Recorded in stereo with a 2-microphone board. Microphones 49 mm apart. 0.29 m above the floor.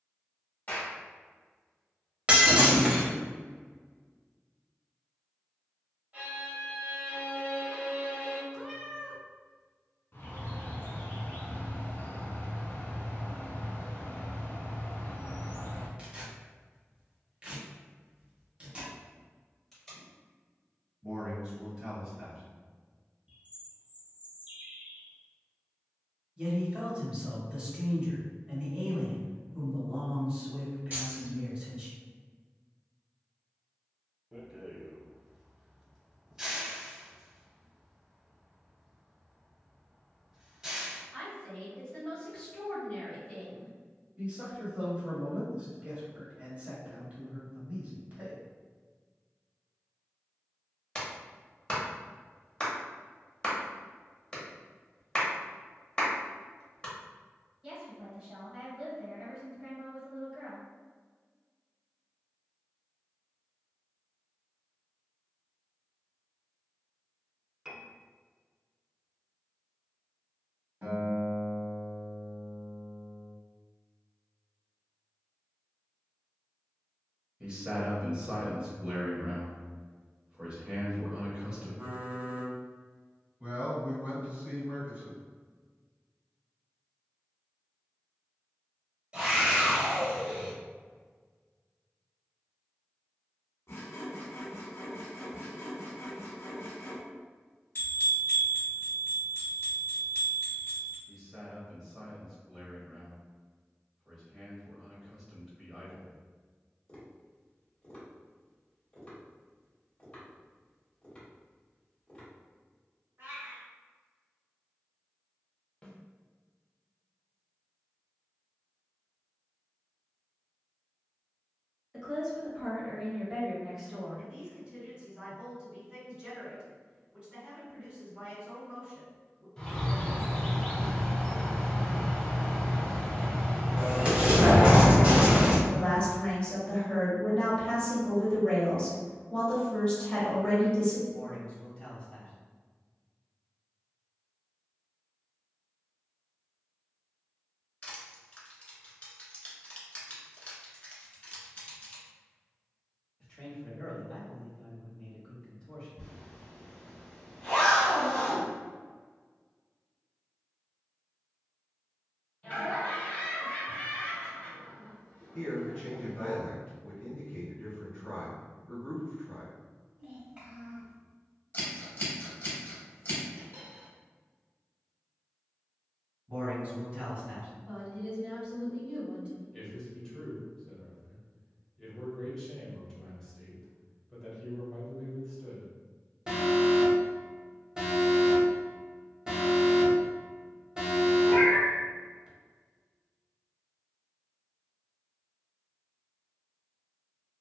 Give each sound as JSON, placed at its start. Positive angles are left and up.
{"t": 0.7, "sound": "a clap", "side_deg": 35, "distance_m": 1.0}
{"t": 2.3, "sound": "breaking glass", "side_deg": -25, "distance_m": 0.7}
{"t": 6.1, "sound": "a violin", "side_deg": -35, "distance_m": 1.8}
{"t": 8.5, "sound": "a cat meowing", "side_deg": -10, "distance_m": 0.8}
{"t": 10.1, "sound": "a bird", "side_deg": 55, "distance_m": 0.5}
{"t": 16.0, "sound": "tearing paper", "side_deg": -25, "distance_m": 0.9}
{"t": 19.7, "sound": "tape being pulled", "side_deg": 10, "distance_m": 1.2}
{"t": 21.0, "sound": "a man speaking", "side_deg": -10, "distance_m": 1.5}
{"t": 23.3, "sound": "a bird", "side_deg": -35, "distance_m": 1.0}
{"t": 26.4, "sound": "a man speaking", "side_deg": -25, "distance_m": 1.1}
{"t": 30.9, "sound": "keys jangling", "side_deg": -40, "distance_m": 1.3}
{"t": 34.3, "sound": "a rattle", "side_deg": -15, "distance_m": 0.6}
{"t": 41.1, "sound": "a woman speaking", "side_deg": 25, "distance_m": 1.4}
{"t": 44.2, "sound": "a man speaking", "side_deg": -30, "distance_m": 1.1}
{"t": 51.0, "sound": "a clap", "side_deg": 20, "distance_m": 0.7}
{"t": 57.6, "sound": "a woman speaking", "side_deg": -15, "distance_m": 1.2}
{"t": 67.7, "sound": "a piano", "side_deg": -15, "distance_m": 0.5}
{"t": 70.8, "sound": "a guitar", "side_deg": -45, "distance_m": 1.2}
{"t": 77.4, "sound": "a man speaking", "side_deg": -20, "distance_m": 0.9}
{"t": 81.8, "sound": "typing on a keyboard", "side_deg": -35, "distance_m": 1.0}
{"t": 83.4, "sound": "a man speaking", "side_deg": -40, "distance_m": 2.0}
{"t": 89.1, "sound": "a scream", "side_deg": -25, "distance_m": 1.3}
{"t": 93.7, "sound": "sawing", "side_deg": 70, "distance_m": 0.6}
{"t": 97.8, "sound": "a bell", "side_deg": 55, "distance_m": 0.8}
{"t": 101.1, "sound": "a man speaking", "side_deg": 0, "distance_m": 1.3}
{"t": 106.9, "sound": "tapping", "side_deg": 25, "distance_m": 1.3}
{"t": 113.2, "sound": "a cat meowing", "side_deg": -60, "distance_m": 1.4}
{"t": 115.8, "sound": "a snare drum", "side_deg": 20, "distance_m": 0.6}
{"t": 121.9, "sound": "a woman speaking", "side_deg": -10, "distance_m": 0.9}
{"t": 124.2, "sound": "a woman speaking", "side_deg": -20, "distance_m": 1.8}
{"t": 129.6, "sound": "a bird", "side_deg": 20, "distance_m": 0.6}
{"t": 133.8, "sound": "an explosion", "side_deg": -30, "distance_m": 0.9}
{"t": 135.7, "sound": "a woman speaking", "side_deg": 20, "distance_m": 0.9}
{"t": 141.1, "sound": "a man speaking", "side_deg": 25, "distance_m": 1.1}
{"t": 147.8, "sound": "crushing", "side_deg": 30, "distance_m": 0.8}
{"t": 153.2, "sound": "a man speaking", "side_deg": 20, "distance_m": 0.9}
{"t": 156.0, "sound": "a zipper", "side_deg": 15, "distance_m": 1.2}
{"t": 162.4, "sound": "laughter", "side_deg": 35, "distance_m": 1.2}
{"t": 165.3, "sound": "a man speaking", "side_deg": 30, "distance_m": 1.2}
{"t": 170.0, "sound": "a child speaking", "side_deg": -25, "distance_m": 1.3}
{"t": 171.5, "sound": "scissors", "side_deg": 45, "distance_m": 0.9}
{"t": 173.4, "sound": "a dropped coin", "side_deg": -65, "distance_m": 1.1}
{"t": 176.3, "sound": "a man speaking", "side_deg": -40, "distance_m": 2.0}
{"t": 177.7, "sound": "a woman speaking", "side_deg": -25, "distance_m": 1.6}
{"t": 179.5, "sound": "a man speaking", "side_deg": 10, "distance_m": 1.0}
{"t": 186.3, "sound": "an alarm", "side_deg": -20, "distance_m": 0.7}
{"t": 191.3, "sound": "a cat meowing", "side_deg": 40, "distance_m": 0.8}